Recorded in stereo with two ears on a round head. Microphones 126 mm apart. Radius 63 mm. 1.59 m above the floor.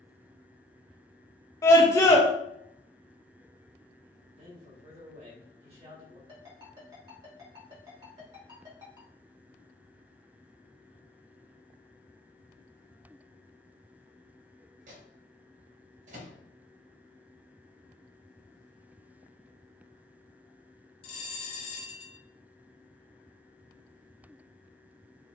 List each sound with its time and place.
1.6 s a scream: 20° left (ahead or behind), 0.5 m
4.4 s a man speaking: 40° right (ahead or behind), 2.0 m
6.3 s a ringtone: 30° right (ahead or behind), 2 m
14.9 s a microwave: 60° right (ahead or behind), 1.2 m
21.0 s a bell: 40° left (ahead or behind), 0.7 m